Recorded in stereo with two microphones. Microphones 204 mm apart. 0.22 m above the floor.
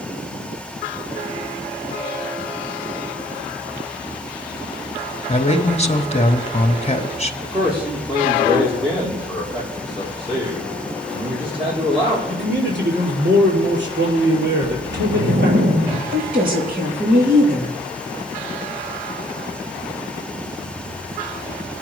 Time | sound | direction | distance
5.3 | a man speaking | 35° left (ahead or behind) | 1.2 m
7.4 | a man speaking | 25° right (ahead or behind) | 8 m
12.3 | a man speaking | 65° right (ahead or behind) | 4.5 m
14.6 | a whoosh | 55° right (ahead or behind) | 4 m
16.1 | a woman speaking | 45° right (ahead or behind) | 6 m